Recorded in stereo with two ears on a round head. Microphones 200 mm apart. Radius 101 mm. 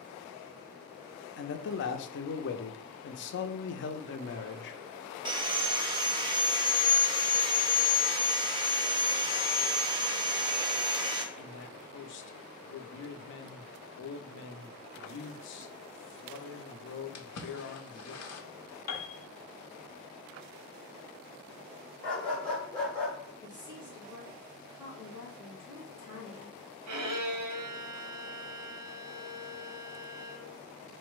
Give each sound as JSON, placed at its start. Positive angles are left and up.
{"t": 1.4, "sound": "a man speaking", "side_deg": 55, "distance_m": 0.6}
{"t": 5.2, "sound": "sawing", "side_deg": -20, "distance_m": 0.6}
{"t": 11.4, "sound": "a man speaking", "side_deg": 55, "distance_m": 0.6}
{"t": 17.1, "sound": "a splash", "side_deg": 75, "distance_m": 0.8}
{"t": 18.9, "sound": "a piano", "side_deg": 80, "distance_m": 1.0}
{"t": 22.0, "sound": "a dog barking", "side_deg": 5, "distance_m": 1.5}
{"t": 23.4, "sound": "a woman speaking", "side_deg": -20, "distance_m": 2.5}
{"t": 26.9, "sound": "a violin", "side_deg": -80, "distance_m": 0.8}